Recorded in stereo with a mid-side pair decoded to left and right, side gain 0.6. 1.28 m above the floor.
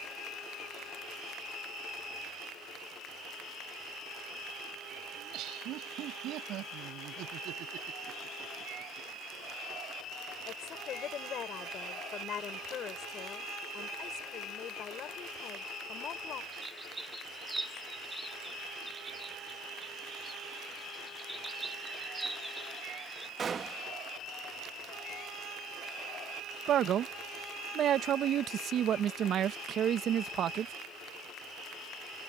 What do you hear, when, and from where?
5.2 s laughter: 60° right
10.5 s a woman speaking: 50° left
16.5 s a bird: 10° right
23.4 s a gunshot: 30° right
26.7 s a man speaking: 50° right